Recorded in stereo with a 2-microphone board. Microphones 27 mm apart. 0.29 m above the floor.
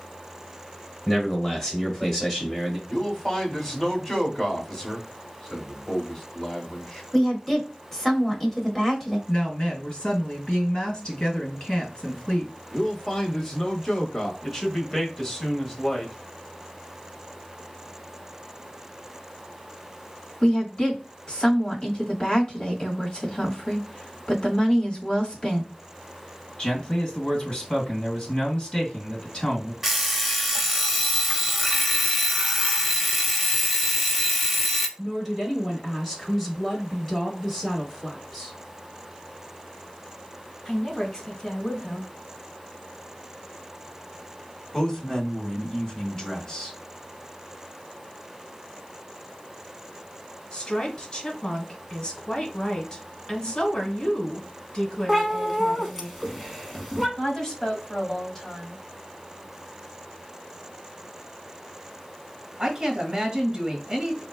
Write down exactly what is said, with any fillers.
Nevertheless, in your place, I should marry thee. You'll find it's no joke, officer, said the bogus Gladwin. We have dipped somewhat into the bag today. Now men were suddenly being massed together in camps and fleet. You'll find it's no joke, officer. It should be baked as soon as light. We have dipped somewhat into the bag today, Edward, said Humphrey, but the money is well spent. Gently as the words were spoken, there was no mistaking that the tone... Nor did anyone ask whose blood bedaubed the saddle flaps. I never expected I would, though. Both men were in evening dress. Striped Chipmunk is quite right, and so are you, declared Old Man. Neither spoke for a long time. I can't imagine doing anything.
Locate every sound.
1.1 s a man speaking: 20° left (ahead or behind), 1.5 m; by 2.8 s 15° left (ahead or behind), 1.6 m
2.9 s a man speaking: 25° left (ahead or behind), 1.2 m
7.1 s a woman speaking: 15° left (ahead or behind), 1.0 m
9.3 s a woman speaking: 35° left (ahead or behind), 1.8 m
12.7 s a man speaking: 15° left (ahead or behind), 1.0 m
14.4 s a man speaking: 15° left (ahead or behind), 1.0 m
20.4 s a woman speaking: 40° left (ahead or behind), 1.4 m
26.6 s a man speaking: 30° left (ahead or behind), 2.0 m
29.8 s an alarm clock: 5° right (ahead or behind), 0.7 m
35.0 s a woman speaking: 10° left (ahead or behind), 1.3 m
40.6 s a woman speaking: 30° left (ahead or behind), 1.7 m
44.7 s a man speaking: 35° left (ahead or behind), 1.1 m
50.5 s a woman speaking: 35° left (ahead or behind), 1.4 m
55.1 s a cat meowing: 5° right (ahead or behind), 0.8 m
57.2 s a woman speaking: 25° left (ahead or behind), 1.2 m
62.6 s a woman speaking: 25° right (ahead or behind), 1.3 m